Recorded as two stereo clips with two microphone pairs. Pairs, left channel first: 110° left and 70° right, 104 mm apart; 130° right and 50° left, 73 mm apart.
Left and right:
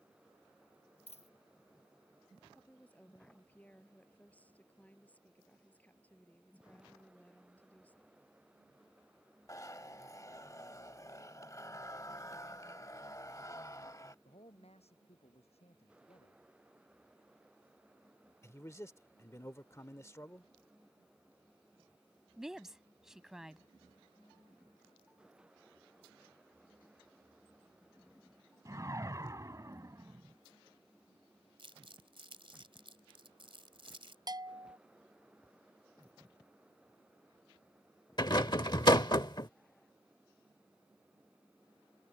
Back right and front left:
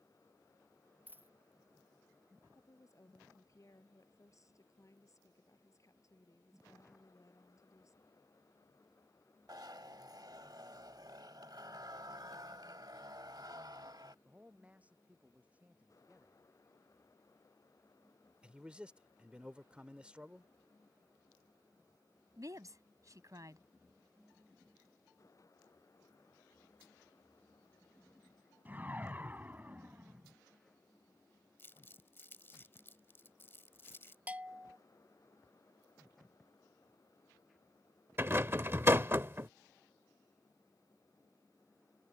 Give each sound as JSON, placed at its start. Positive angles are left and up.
{"t": 1.1, "sound": "a dropped coin", "azimuth_deg": 115}
{"t": 2.5, "sound": "a woman speaking", "azimuth_deg": -175}
{"t": 9.5, "sound": "a zipper", "azimuth_deg": 55}
{"t": 14.2, "sound": "a man speaking", "azimuth_deg": 120}
{"t": 18.4, "sound": "a man speaking", "azimuth_deg": 105}
{"t": 22.4, "sound": "a woman speaking", "azimuth_deg": 15}
{"t": 28.6, "sound": "a whoosh", "azimuth_deg": -15}
{"t": 31.6, "sound": "crumpling", "azimuth_deg": -80}
{"t": 34.3, "sound": "a bell", "azimuth_deg": -20}
{"t": 38.2, "sound": "a rattle", "azimuth_deg": 90}